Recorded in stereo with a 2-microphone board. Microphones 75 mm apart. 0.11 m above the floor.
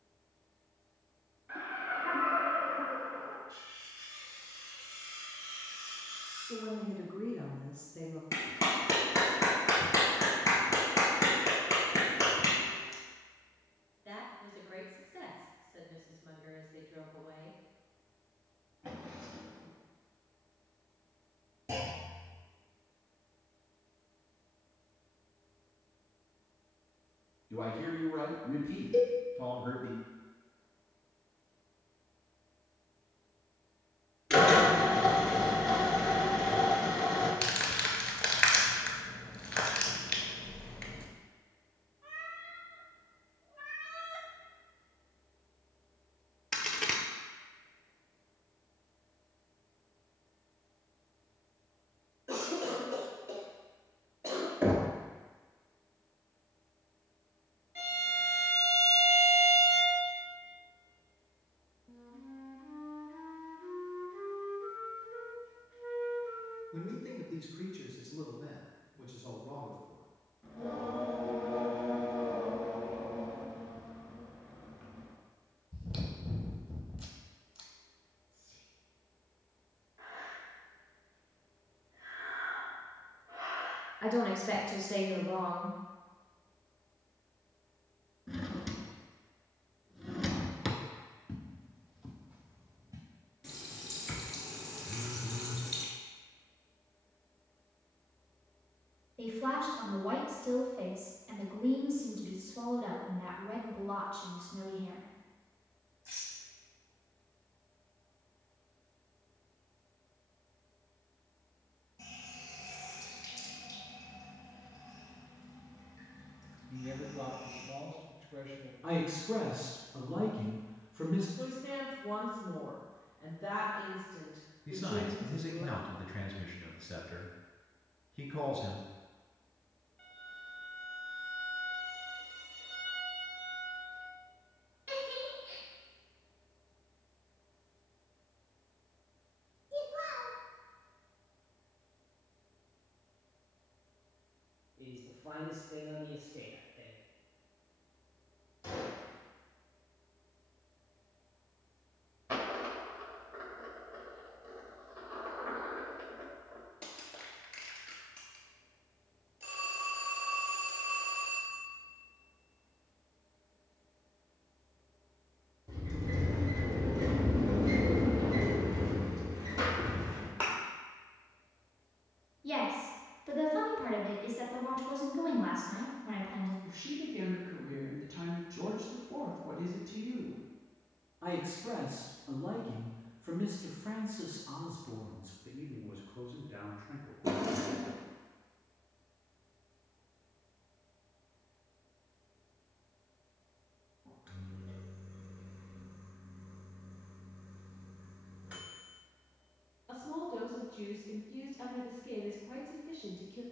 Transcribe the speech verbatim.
So when they had agreed on this, they looked... That was a great success, said Missus Munger as they drove away. Do I hear you right? Repeat. Tom heard the... When we think of these creatures as little men, which is all wrong, of course. I don't expect to say you're wrong. They flashed on the white, still face, and the gleam seemed to be swallowed up in that red blotch in the snowy hair. You never thought the smallest expression of... I expressed a liking for Miss... So he stamped once more, and that instant... Besides, in his account of the transmission of the scepter, he calls him... It is the finest thing on the estate, I think. Yes, but the funny part of it is that the watch wasn't going last night when I planned to... Well, she began her career in the time of George the Fourth. What is it to you? I expressed a liking for Mister Francis Osborne's... The evening was closing down tranquilly. A small dose of juice infused under the skin is quite sufficient to kill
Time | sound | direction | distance
1.5 | laughter | 25° right (ahead or behind) | 1.2 m
3.5 | cutlery clinking | 60° right (ahead or behind) | 1.7 m
6.4 | a woman speaking | 15° left (ahead or behind) | 1.1 m
8.3 | a clap | 45° left (ahead or behind) | 1.4 m
14.1 | a woman speaking | 30° right (ahead or behind) | 1.4 m
18.8 | a drawer | 35° right (ahead or behind) | 2 m
21.7 | a clunk | 40° right (ahead or behind) | 1.4 m
27.5 | a man speaking | 35° left (ahead or behind) | 1.9 m
28.9 | a cowbell | 5° left (ahead or behind) | 1.8 m
34.3 | a drill | 10° left (ahead or behind) | 1.6 m
37.4 | crumpling | 15° left (ahead or behind) | 0.7 m
42.0 | a cat meowing | 25° right (ahead or behind) | 1.3 m
46.5 | a crack | 5° left (ahead or behind) | 0.5 m
52.3 | a cough | 40° right (ahead or behind) | 1.7 m
54.6 | knocking | 25° right (ahead or behind) | 1.0 m
57.8 | a violin | 35° right (ahead or behind) | 1.7 m
61.9 | a flute | 15° right (ahead or behind) | 0.5 m
66.7 | a man speaking | 5° left (ahead or behind) | 1.7 m
70.4 | singing | 5° left (ahead or behind) | 1.1 m
75.7 | chewing | 10° right (ahead or behind) | 1.0 m
78.3 | whispering | 15° left (ahead or behind) | 1.8 m
80.0 | breathing | 55° right (ahead or behind) | 1.0 m
84.0 | a woman speaking | 15° left (ahead or behind) | 1.1 m
88.3 | a drawer | centre (ahead or behind) | 0.5 m
91.3 | footsteps | 20° left (ahead or behind) | 1.5 m
93.4 | a running tap | 5° left (ahead or behind) | 1.2 m
94.9 | a phone buzzing | 45° right (ahead or behind) | 0.7 m
99.2 | a woman speaking | 35° right (ahead or behind) | 1.9 m
106.0 | a rattle | 30° right (ahead or behind) | 2 m
112.0 | a running tap | 50° left (ahead or behind) | 1.4 m
116.7 | a man speaking | 25° right (ahead or behind) | 1.8 m
118.8 | a man speaking | 10° right (ahead or behind) | 1.1 m
121.4 | a woman speaking | 35° left (ahead or behind) | 1.7 m
124.7 | a man speaking | 10° left (ahead or behind) | 1.2 m
130.0 | a violin | 5° left (ahead or behind) | 0.9 m
134.9 | a giggle | 30° right (ahead or behind) | 1.8 m
139.7 | a child speaking | 25° right (ahead or behind) | 0.8 m
144.8 | a man speaking | 40° right (ahead or behind) | 1.3 m
148.6 | a gunshot | 40° left (ahead or behind) | 1.6 m
152.3 | a dropped coin | 35° right (ahead or behind) | 1.5 m
156.8 | crushing | 15° left (ahead or behind) | 1.0 m
159.4 | a phone ringing | 35° right (ahead or behind) | 1.5 m
165.7 | a sliding door | 60° right (ahead or behind) | 1.2 m
170.4 | a thud | 25° right (ahead or behind) | 1.1 m
172.4 | a woman speaking | 5° left (ahead or behind) | 1.8 m
176.6 | a woman speaking | 55° right (ahead or behind) | 2 m
181.2 | a man speaking | 30° right (ahead or behind) | 1.2 m
185.4 | a man speaking | 40° right (ahead or behind) | 1.5 m
187.2 | a drawer | 55° right (ahead or behind) | 0.8 m
194.1 | a microwave | 20° right (ahead or behind) | 0.9 m
199.9 | a woman speaking | 25° left (ahead or behind) | 1.9 m